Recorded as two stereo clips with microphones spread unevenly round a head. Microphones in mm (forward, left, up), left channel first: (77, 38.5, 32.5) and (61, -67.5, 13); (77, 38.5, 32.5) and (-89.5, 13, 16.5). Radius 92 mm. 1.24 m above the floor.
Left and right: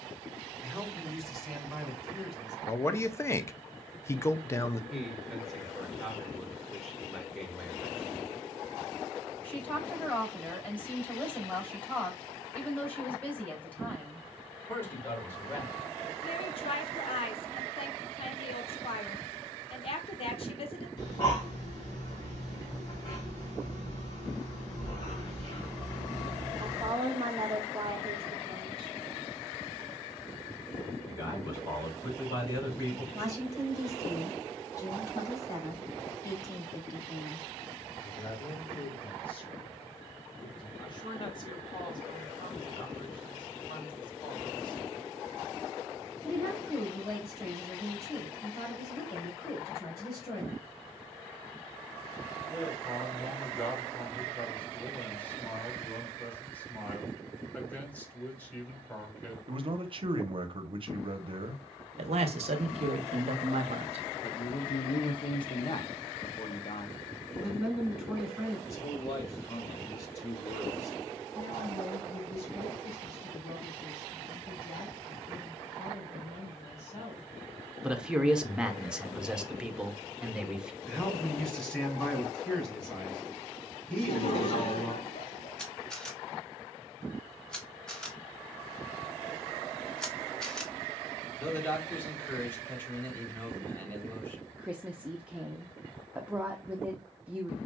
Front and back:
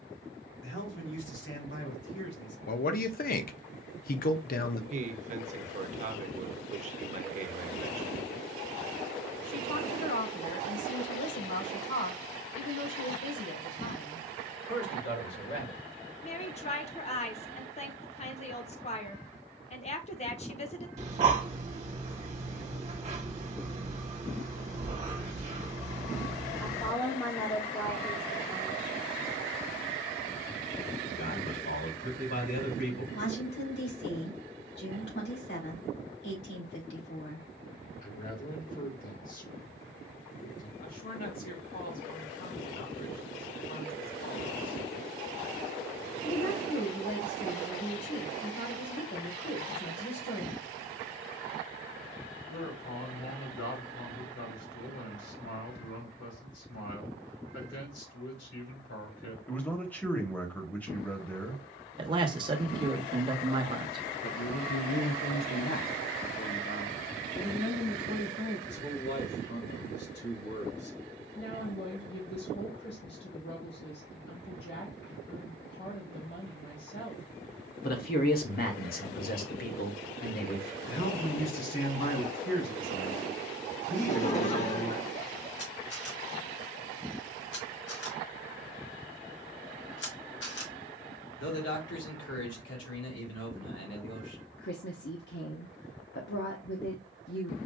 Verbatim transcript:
Well, what do you think? He gulped down the. He fencing for a cabin which he might gain admittance to. She talked to her officer and seemed to listen while she talked, even though she was busy at the time. First we thought it was a rat. Mary dried her eyes and thanked the kindly old squire, and after that she visited... I followed my mother quietly to the carriage. The guide was followed quickly by the other people. Washington, D C, June twenty-seventh, eighteen fifty-four. I have all heard that, sir. I'm sure that's your pa's own clumsy operations, funds as follows. He did not approve the way the strangers were being treated and thought it was wicked and cruel to try to destroy them. Whereupon Mama got upon her pedestal and smiled her unpleasant smile, against which even Parker. It was not a cheering record which he read there. At last a sudden fury flamed up in my heart. But you will do meaner things than that before you die. Well, then lend him the twenty francs. His whole life hung on these two words. Now I'm willing to give this whole Christmas to the Ruggleses, and Uncle Jack could earn part of the money myself. But a furious madness had possessed the people, and they refused. The Helpman used to stand by with tears in his eyes. He even Though the doctors encouraged Katerina Ivanovna and Alyosha. Christmas Eve came, but brought with it few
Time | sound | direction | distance
0.6 | a man speaking | 10° right | 1.4 m
2.7 | a man speaking | 15° left | 0.5 m
4.9 | a man speaking | straight behind | 0.8 m
9.4 | a woman speaking | 5° left | 3 m
14.7 | a man speaking | 10° left | 2.5 m
16.2 | a woman speaking | 55° left | 0.9 m
21.0 | breathing | 145° left | 1.3 m
26.6 | a woman speaking | 60° right | 0.7 m
31.1 | a man speaking | 25° left | 3 m
33.1 | a woman speaking | 25° left | 2.5 m
38.0 | a man speaking | 45° left | 1.4 m
40.8 | a woman speaking | 40° left | 1.8 m
46.2 | a woman speaking | 20° left | 2 m
52.5 | a man speaking | 5° left | 2 m
59.5 | a man speaking | 75° right | 0.8 m
62.0 | a man speaking | 110° right | 0.7 m
64.2 | a man speaking | 40° left | 0.8 m
67.3 | a man speaking | 10° right | 2 m
68.7 | a man speaking | 30° left | 2.5 m
71.3 | a woman speaking | 20° left | 2 m
77.8 | a man speaking | 20° right | 1.0 m
80.8 | a man speaking | 5° right | 2.5 m
83.9 | laughter | 55° left | 1.1 m
85.6 | a camera shutter | 5° left | 1.3 m
91.4 | a man speaking | 10° left | 1.7 m
94.6 | a woman speaking | 20° right | 0.7 m